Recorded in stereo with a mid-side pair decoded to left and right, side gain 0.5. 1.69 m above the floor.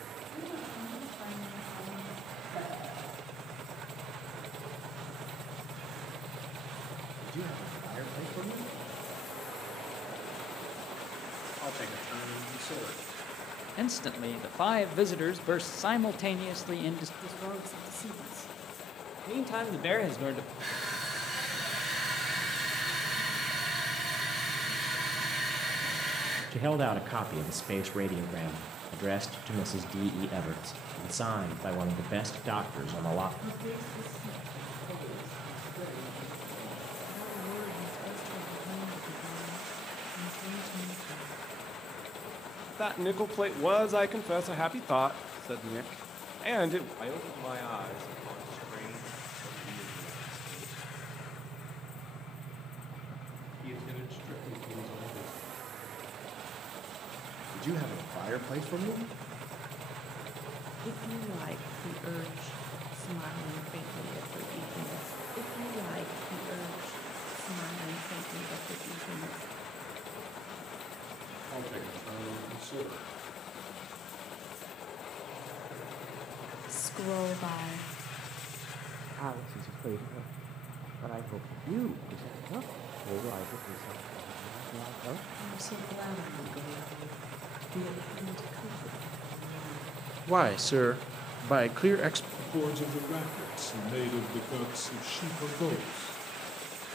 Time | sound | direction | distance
0.3 | a woman speaking | 25° right | 7.5 m
2.2 | laughter | 65° right | 4.5 m
7.2 | a man speaking | 65° right | 1.7 m
11.6 | a man speaking | 35° left | 2.5 m
13.8 | a man speaking | 60° left | 0.5 m
17.2 | a woman speaking | 20° left | 3 m
19.3 | a man speaking | 50° left | 1.0 m
20.6 | crushing | 30° right | 7.5 m
26.5 | a man speaking | 25° right | 1.0 m
33.4 | a woman speaking | 65° right | 5 m
37.1 | a woman speaking | 55° left | 1.0 m
42.8 | a man speaking | 5° left | 0.6 m
47.0 | a man speaking | 25° left | 2 m
53.6 | a man speaking | 25° left | 4.5 m
57.5 | a man speaking | 45° right | 1.4 m
60.9 | a woman speaking | straight ahead | 1.5 m
65.4 | a woman speaking | 20° left | 1.6 m
71.5 | a man speaking | 30° right | 4 m
76.7 | a woman speaking | 70° left | 0.8 m
79.2 | a woman speaking | 55° right | 0.5 m
85.4 | a woman speaking | 25° right | 3 m
90.3 | a man speaking | 15° right | 0.6 m
92.4 | a man speaking | 20° left | 1.9 m